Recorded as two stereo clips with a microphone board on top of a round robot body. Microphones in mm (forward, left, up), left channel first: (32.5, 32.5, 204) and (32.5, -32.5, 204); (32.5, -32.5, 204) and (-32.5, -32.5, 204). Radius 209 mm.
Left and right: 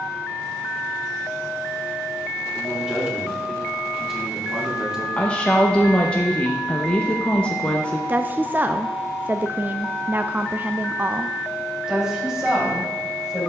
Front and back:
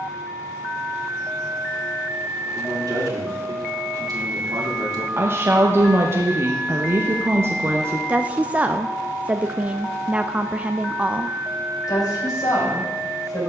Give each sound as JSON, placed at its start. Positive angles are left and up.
{"t": 2.5, "sound": "a man speaking", "azimuth_deg": -175, "distance_m": 2.5}
{"t": 5.2, "sound": "a woman speaking", "azimuth_deg": 155, "distance_m": 1.0}
{"t": 8.1, "sound": "a woman speaking", "azimuth_deg": -125, "distance_m": 0.6}
{"t": 11.9, "sound": "a woman speaking", "azimuth_deg": -15, "distance_m": 4.0}